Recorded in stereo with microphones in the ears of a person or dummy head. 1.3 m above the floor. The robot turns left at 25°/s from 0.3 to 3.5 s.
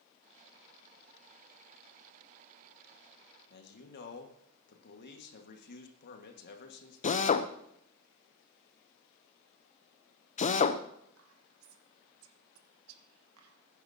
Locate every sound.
3.5 s a man speaking: 55° left (ahead or behind), 1.6 m
7.0 s a drill: 35° left (ahead or behind), 0.6 m
11.2 s whispering: 80° right, 1.2 m